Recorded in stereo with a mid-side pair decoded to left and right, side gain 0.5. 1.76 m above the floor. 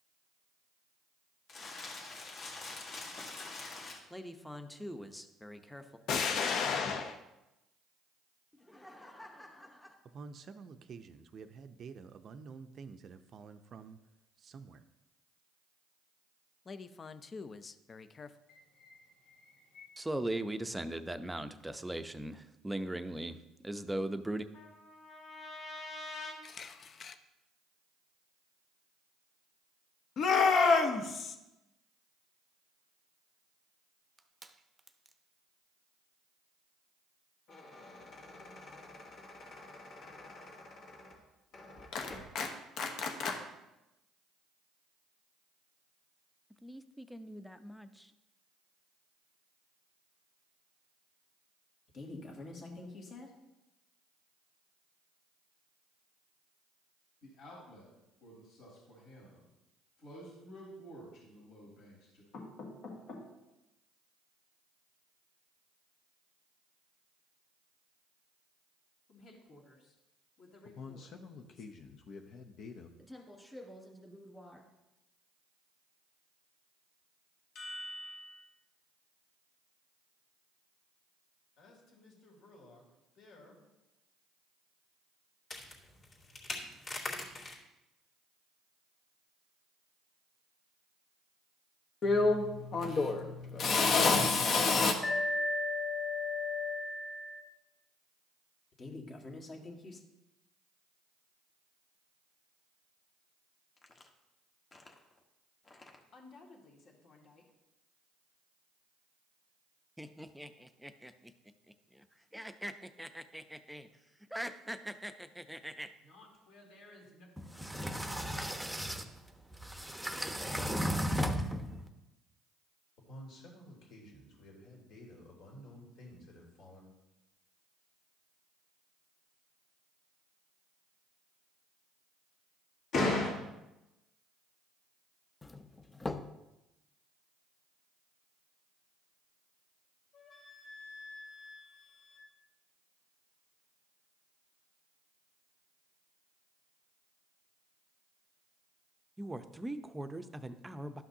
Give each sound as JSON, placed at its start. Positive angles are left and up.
{"t": 1.5, "sound": "crumpling", "azimuth_deg": 55, "distance_m": 1.9}
{"t": 4.1, "sound": "a man speaking", "azimuth_deg": 10, "distance_m": 0.8}
{"t": 6.1, "sound": "an explosion", "azimuth_deg": 65, "distance_m": 0.7}
{"t": 8.5, "sound": "laughter", "azimuth_deg": 15, "distance_m": 1.0}
{"t": 10.1, "sound": "a man speaking", "azimuth_deg": -45, "distance_m": 0.5}
{"t": 16.6, "sound": "a man speaking", "azimuth_deg": 40, "distance_m": 0.5}
{"t": 18.5, "sound": "a bird", "azimuth_deg": 65, "distance_m": 3.0}
{"t": 20.0, "sound": "a man speaking", "azimuth_deg": -5, "distance_m": 0.6}
{"t": 24.5, "sound": "a trumpet", "azimuth_deg": 60, "distance_m": 3.0}
{"t": 26.4, "sound": "a camera shutter", "azimuth_deg": 45, "distance_m": 0.5}
{"t": 30.2, "sound": "a shout", "azimuth_deg": 60, "distance_m": 1.1}
{"t": 34.2, "sound": "crushing", "azimuth_deg": -15, "distance_m": 0.7}
{"t": 37.5, "sound": "a squeak", "azimuth_deg": 70, "distance_m": 2.5}
{"t": 41.9, "sound": "a clap", "azimuth_deg": 70, "distance_m": 1.0}
{"t": 46.5, "sound": "a woman speaking", "azimuth_deg": 5, "distance_m": 0.6}
{"t": 51.9, "sound": "a woman speaking", "azimuth_deg": 55, "distance_m": 2.0}
{"t": 57.2, "sound": "a man speaking", "azimuth_deg": 70, "distance_m": 3.0}
{"t": 62.3, "sound": "knocking", "azimuth_deg": 65, "distance_m": 2.0}
{"t": 69.1, "sound": "a woman speaking", "azimuth_deg": 65, "distance_m": 2.5}
{"t": 70.7, "sound": "a man speaking", "azimuth_deg": 60, "distance_m": 0.7}
{"t": 73.0, "sound": "a woman speaking", "azimuth_deg": 5, "distance_m": 1.7}
{"t": 77.5, "sound": "a chime", "azimuth_deg": 65, "distance_m": 1.7}
{"t": 81.6, "sound": "a man speaking", "azimuth_deg": 65, "distance_m": 3.0}
{"t": 85.5, "sound": "a crack", "azimuth_deg": 45, "distance_m": 2.5}
{"t": 92.0, "sound": "a drill", "azimuth_deg": 50, "distance_m": 1.0}
{"t": 95.0, "sound": "an alarm", "azimuth_deg": 25, "distance_m": 2.5}
{"t": 98.7, "sound": "a woman speaking", "azimuth_deg": 45, "distance_m": 1.8}
{"t": 103.8, "sound": "a crack", "azimuth_deg": 35, "distance_m": 1.3}
{"t": 106.1, "sound": "a woman speaking", "azimuth_deg": 55, "distance_m": 2.0}
{"t": 110.0, "sound": "laughter", "azimuth_deg": 0, "distance_m": 0.6}
{"t": 116.0, "sound": "a woman speaking", "azimuth_deg": 70, "distance_m": 3.0}
{"t": 117.4, "sound": "a sliding door", "azimuth_deg": 5, "distance_m": 0.8}
{"t": 123.0, "sound": "a man speaking", "azimuth_deg": 70, "distance_m": 3.0}
{"t": 132.9, "sound": "a door slam", "azimuth_deg": 70, "distance_m": 2.5}
{"t": 135.4, "sound": "a doorbell", "azimuth_deg": 20, "distance_m": 0.6}
{"t": 140.1, "sound": "a flute", "azimuth_deg": 50, "distance_m": 2.5}
{"t": 149.2, "sound": "a woman speaking", "azimuth_deg": -10, "distance_m": 0.7}